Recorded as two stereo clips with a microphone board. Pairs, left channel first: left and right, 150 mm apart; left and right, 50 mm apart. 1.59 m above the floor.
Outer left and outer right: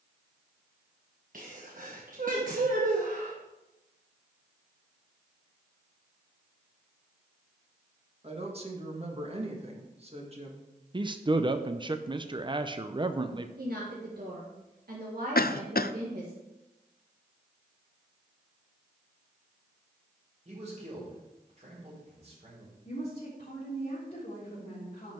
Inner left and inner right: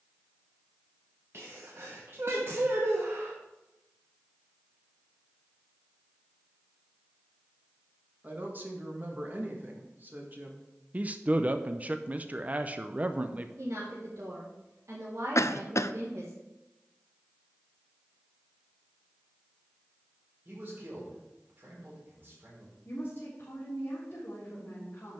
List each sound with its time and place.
1.3 s a sneeze: 60° right (ahead or behind), 1.2 m
8.2 s a woman speaking: 40° right (ahead or behind), 1.6 m
10.9 s a man speaking: 30° right (ahead or behind), 0.5 m
13.6 s a woman speaking: 75° right (ahead or behind), 1.7 m
15.3 s a cough: 70° left (ahead or behind), 0.5 m
20.4 s a man speaking: 45° right (ahead or behind), 4.5 m
22.9 s a woman speaking: 45° left (ahead or behind), 3.5 m